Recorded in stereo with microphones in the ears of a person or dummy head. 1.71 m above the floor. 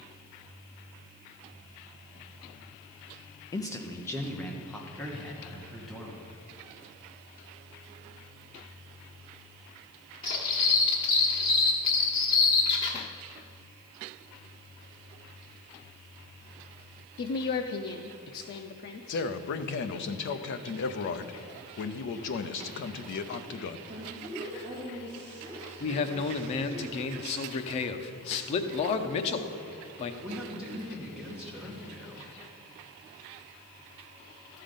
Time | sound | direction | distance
3.5 | a man speaking | 20° left (ahead or behind) | 0.6 m
10.2 | cutlery clinking | 30° left (ahead or behind) | 1.1 m
17.2 | a woman speaking | 50° left (ahead or behind) | 0.5 m
19.1 | a man speaking | 60° left (ahead or behind) | 0.6 m
23.9 | a woman speaking | 40° right (ahead or behind) | 2.5 m
25.8 | a man speaking | 35° left (ahead or behind) | 0.6 m
30.2 | a man speaking | 5° right (ahead or behind) | 2 m